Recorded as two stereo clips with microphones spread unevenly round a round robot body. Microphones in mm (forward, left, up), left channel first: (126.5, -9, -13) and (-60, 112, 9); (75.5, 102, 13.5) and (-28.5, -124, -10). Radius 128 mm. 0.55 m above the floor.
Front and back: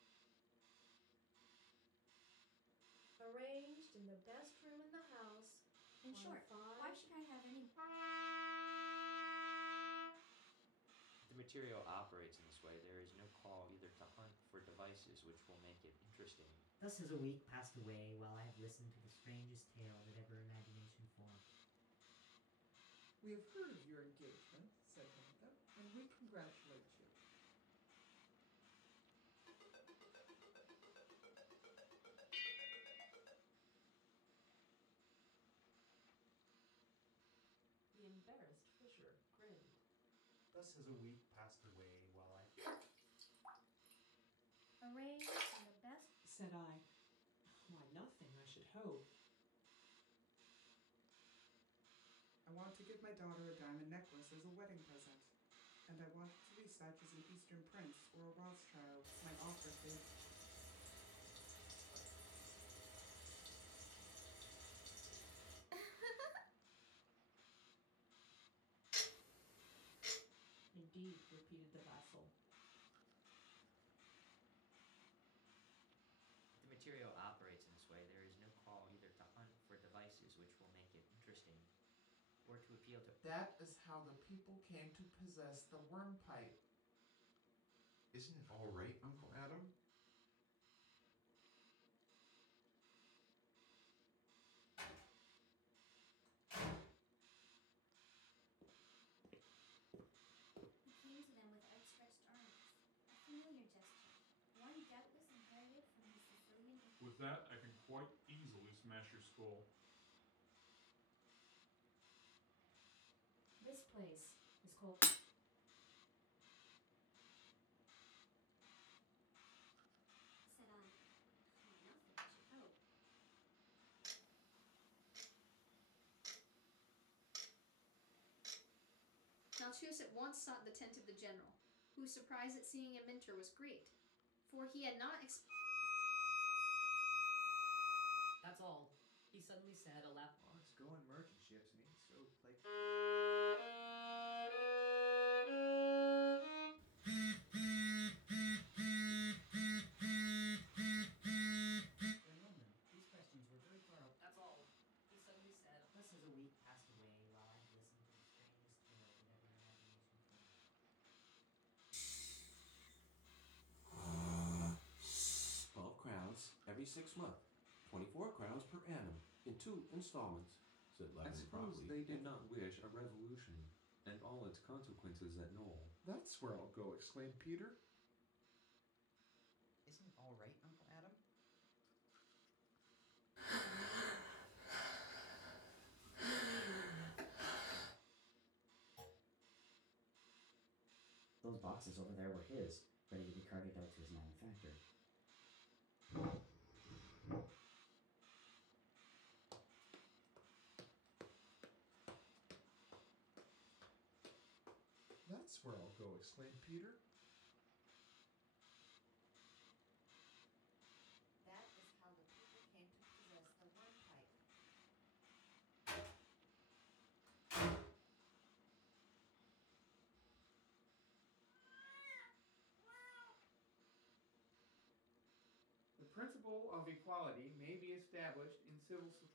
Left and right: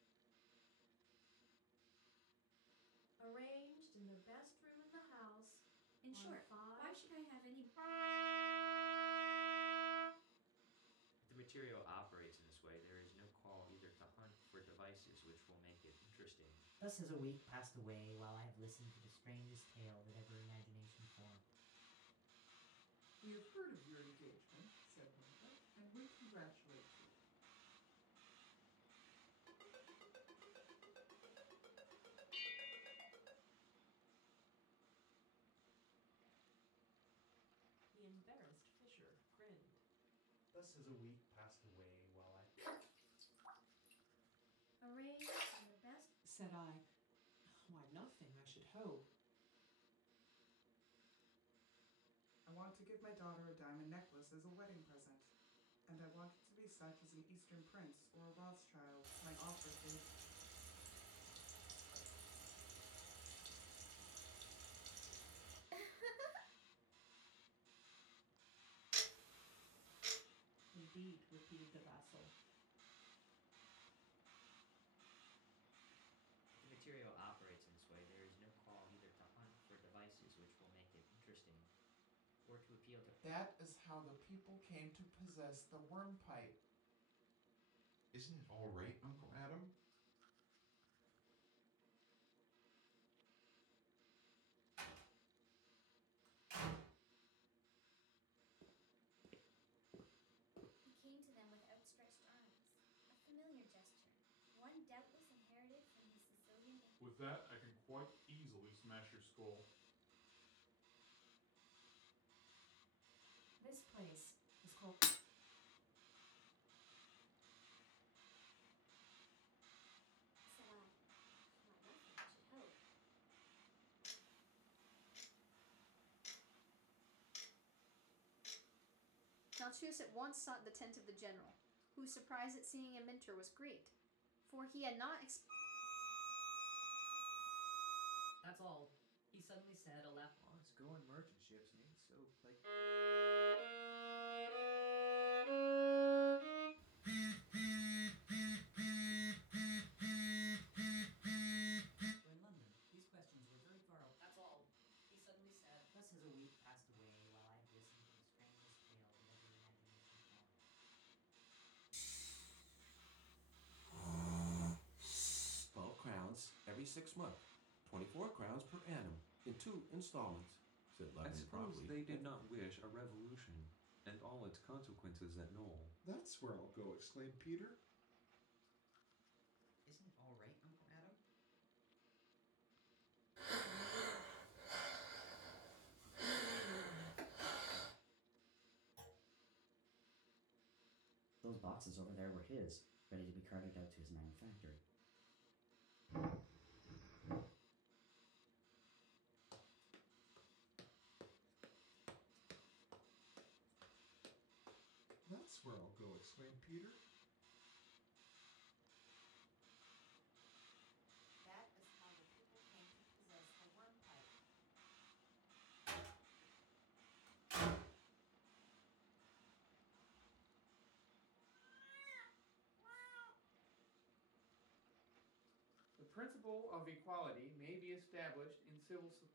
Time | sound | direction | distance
3.2 | a woman speaking | 100° left | 1.8 m
6.0 | a woman speaking | 80° right | 1.5 m
7.8 | a trumpet | 140° right | 0.8 m
11.2 | a man speaking | 80° left | 0.8 m
16.8 | a man speaking | 75° right | 2.5 m
23.2 | a woman speaking | 110° left | 1.1 m
29.5 | a ringtone | 80° right | 2.5 m
32.3 | a bell | 5° right | 0.7 m
37.9 | a woman speaking | 140° right | 1.4 m
40.5 | a man speaking | 125° left | 1.8 m
42.6 | a splash | 80° left | 2.0 m
44.8 | a woman speaking | 40° left | 1.2 m
46.2 | a woman speaking | 75° right | 1.2 m
52.5 | a woman speaking | 100° left | 1.4 m
59.0 | frying | 140° right | 1.1 m
65.7 | a giggle | straight behind | 0.5 m
68.9 | ticking | 90° right | 1.3 m
70.7 | a woman speaking | 80° right | 1.3 m
76.5 | a man speaking | 120° left | 0.9 m
83.2 | a woman speaking | 60° right | 2.5 m
88.1 | a man speaking | 135° right | 1.4 m
94.8 | a door slam | 100° right | 2.0 m
98.6 | footsteps | 105° right | 0.8 m
100.8 | a woman speaking | 70° right | 2.5 m
107.0 | a man speaking | 150° left | 1.2 m
113.6 | a woman speaking | 100° right | 2 m
115.0 | breaking glass | 50° left | 0.6 m
120.5 | a woman speaking | 70° right | 2.5 m
122.2 | a clap | 110° left | 1.5 m
124.0 | ticking | 85° left | 0.6 m
129.6 | a woman speaking | 45° right | 0.8 m
135.5 | a violin | 55° right | 1.5 m
138.4 | a man speaking | 110° left | 1.6 m
140.4 | a man speaking | 105° right | 0.7 m
142.6 | a violin | 55° right | 1.4 m
146.8 | a phone buzzing | 170° right | 1.3 m
152.2 | a man speaking | 115° right | 1.7 m
154.2 | a man speaking | 65° right | 2.5 m
155.9 | a man speaking | 100° right | 2.5 m
161.9 | snoring | 5° left | 1.1 m
165.7 | a man speaking | 80° right | 0.8 m
171.2 | a man speaking | 45° right | 0.8 m
176.0 | a man speaking | 65° left | 0.7 m
179.9 | a man speaking | 35° left | 0.9 m
183.4 | breathing | 75° right | 2 m
189.0 | a clunk | 90° right | 1.8 m
191.4 | a man speaking | 135° right | 0.7 m
196.1 | a crack | 75° right | 0.9 m
199.5 | running footsteps | 85° left | 1.2 m
205.3 | a man speaking | 75° left | 1.9 m
211.4 | a woman speaking | 95° right | 2.5 m
215.9 | a door slam | 80° right | 2 m
220.1 | a cat meowing | 75° right | 2 m
226.0 | a man speaking | 165° left | 1.3 m